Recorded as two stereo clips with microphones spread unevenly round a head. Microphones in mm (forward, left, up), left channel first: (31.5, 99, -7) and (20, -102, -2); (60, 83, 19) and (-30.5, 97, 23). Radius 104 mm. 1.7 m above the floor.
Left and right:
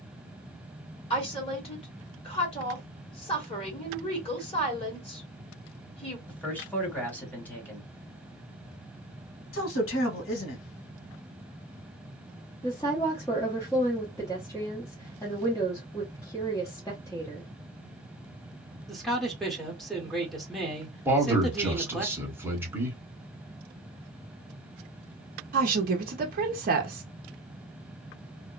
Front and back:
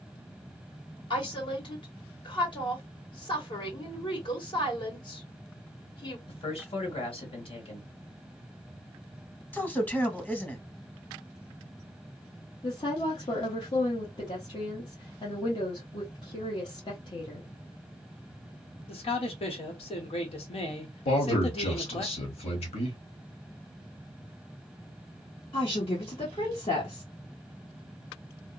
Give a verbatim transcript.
Isolated, cut off, suffering in regal silence. He... The first photographs have been taken. It's all so terrible, isn't it? The sidewalks were overflowing with pedestrians, and the windows with curious spectator. The Scottish bishops, in great dismay, Father Justice, said Fledgeby. I shall give it to the princess.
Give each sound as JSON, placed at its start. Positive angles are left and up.
{"t": 1.1, "sound": "a woman speaking", "azimuth_deg": 25, "distance_m": 1.8}
{"t": 6.3, "sound": "a man speaking", "azimuth_deg": 5, "distance_m": 1.5}
{"t": 9.5, "sound": "a man speaking", "azimuth_deg": 65, "distance_m": 1.4}
{"t": 12.6, "sound": "a woman speaking", "azimuth_deg": 10, "distance_m": 1.0}
{"t": 18.9, "sound": "a man speaking", "azimuth_deg": -5, "distance_m": 1.0}
{"t": 21.1, "sound": "a man speaking", "azimuth_deg": -15, "distance_m": 1.2}
{"t": 25.5, "sound": "a woman speaking", "azimuth_deg": -55, "distance_m": 0.6}